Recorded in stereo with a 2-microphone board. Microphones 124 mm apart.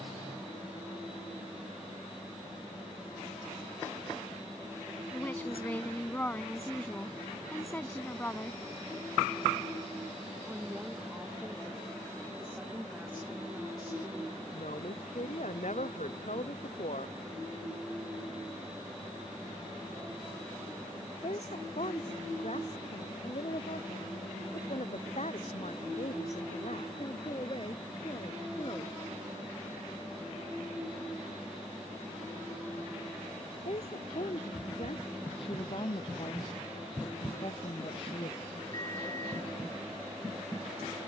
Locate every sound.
5.1 s a woman speaking: 15° left (ahead or behind)
10.5 s a woman speaking: 10° right (ahead or behind)
14.5 s a woman speaking: 70° left (ahead or behind)
21.2 s a woman speaking: 60° left (ahead or behind)
27.0 s a man speaking: 40° left (ahead or behind)
33.6 s a woman speaking: 60° left (ahead or behind)
35.4 s a woman speaking: 45° left (ahead or behind)
38.7 s a microwave: 30° left (ahead or behind)